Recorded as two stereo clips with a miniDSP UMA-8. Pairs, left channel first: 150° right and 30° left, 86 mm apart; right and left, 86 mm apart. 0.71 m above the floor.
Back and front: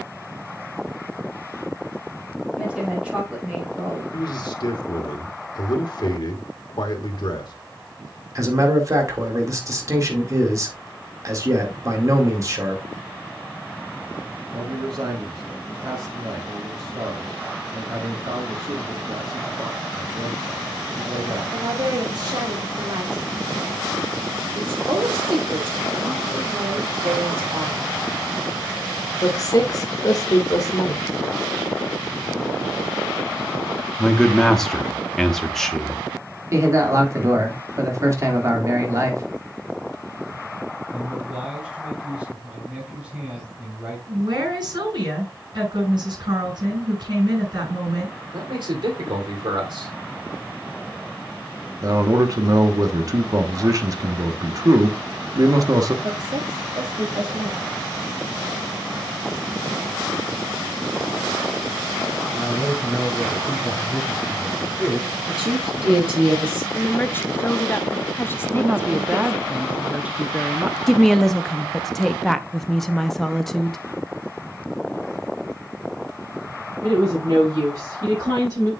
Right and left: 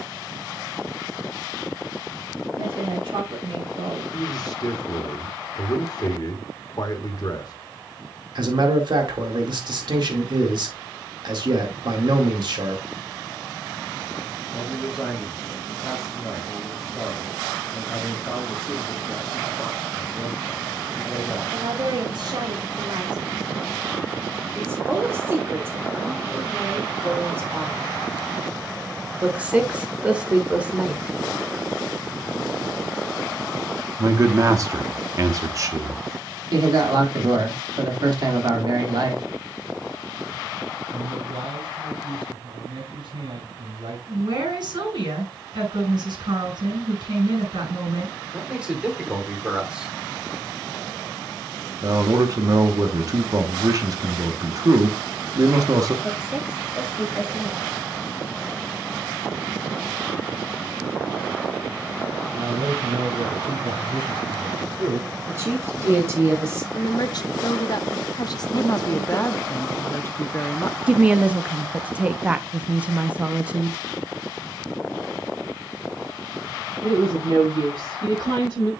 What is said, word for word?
Yes, it had chocolate maple. Oh, easy stiff one. The wind faded, quietly dressed. As a matter of fact, however, this distinction is, as yet, by no means sharp. I'll do as I need to. Past night when we started, and having found a suitable grassy spot to camp on. What about? Another shining light in the sky. It's almost sleepless time, so night reigns on. Book six, The Sleepless Night. My good master, answered she. We had not locked the door, for the first time of our married life. And the wise High Priestess had a nicotina in right. Where is Sylvia? Echoed Missus Carleton, who came in at that moment. That makes a difficulty for us. Now, in order to know whether two propositions can both be true, we must also. Book six, The Sleepless Night. Now, in order to know whether two propositions can both be true, the chief deity of a. And the merchant filled it up with precious things. It would not be a bad thing for her to be very much. Give me a little comfort to take back with me to my solitude. But it was of no use. He declined to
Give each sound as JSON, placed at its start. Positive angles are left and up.
{"t": 2.6, "sound": "a woman speaking", "azimuth_deg": 105, "distance_m": 4.5}
{"t": 4.1, "sound": "a man speaking", "azimuth_deg": -125, "distance_m": 1.8}
{"t": 8.3, "sound": "a man speaking", "azimuth_deg": 75, "distance_m": 2.0}
{"t": 14.5, "sound": "a man speaking", "azimuth_deg": 5, "distance_m": 1.8}
{"t": 21.5, "sound": "a woman speaking", "azimuth_deg": 65, "distance_m": 1.4}
{"t": 24.6, "sound": "a woman speaking", "azimuth_deg": 30, "distance_m": 2.5}
{"t": 29.2, "sound": "a woman speaking", "azimuth_deg": 165, "distance_m": 2.0}
{"t": 34.0, "sound": "a man speaking", "azimuth_deg": 125, "distance_m": 1.3}
{"t": 36.5, "sound": "a man speaking", "azimuth_deg": 75, "distance_m": 2.0}
{"t": 40.9, "sound": "a man speaking", "azimuth_deg": 105, "distance_m": 4.0}
{"t": 44.1, "sound": "a woman speaking", "azimuth_deg": 60, "distance_m": 6.5}
{"t": 48.3, "sound": "a man speaking", "azimuth_deg": 15, "distance_m": 2.5}
{"t": 51.8, "sound": "a man speaking", "azimuth_deg": 60, "distance_m": 1.2}
{"t": 56.0, "sound": "a woman speaking", "azimuth_deg": 15, "distance_m": 1.8}
{"t": 62.3, "sound": "a man speaking", "azimuth_deg": 110, "distance_m": 4.0}
{"t": 65.3, "sound": "a woman speaking", "azimuth_deg": 30, "distance_m": 3.0}
{"t": 66.7, "sound": "a woman speaking", "azimuth_deg": -95, "distance_m": 0.7}
{"t": 68.4, "sound": "a woman speaking", "azimuth_deg": -40, "distance_m": 0.8}
{"t": 70.9, "sound": "a woman speaking", "azimuth_deg": 130, "distance_m": 0.6}
{"t": 76.8, "sound": "a woman speaking", "azimuth_deg": 75, "distance_m": 5.0}